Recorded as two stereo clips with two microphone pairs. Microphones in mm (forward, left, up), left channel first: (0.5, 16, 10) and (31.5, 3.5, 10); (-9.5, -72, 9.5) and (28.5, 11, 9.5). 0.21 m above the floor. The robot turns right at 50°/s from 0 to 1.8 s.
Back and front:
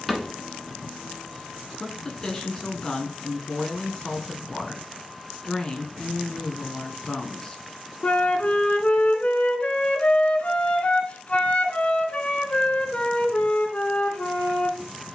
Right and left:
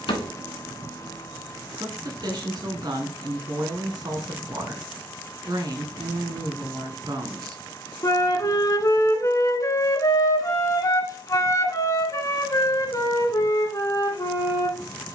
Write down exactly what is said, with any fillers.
Cook the fish until done in boiling salted water. Drain and remove the large bones.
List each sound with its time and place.
0.1 s a cupboard door: 110° right, 1.5 m; by 0.3 s 95° right, 1.5 m
1.8 s a woman speaking: 95° left, 2 m
8.0 s a flute: 160° right, 1.1 m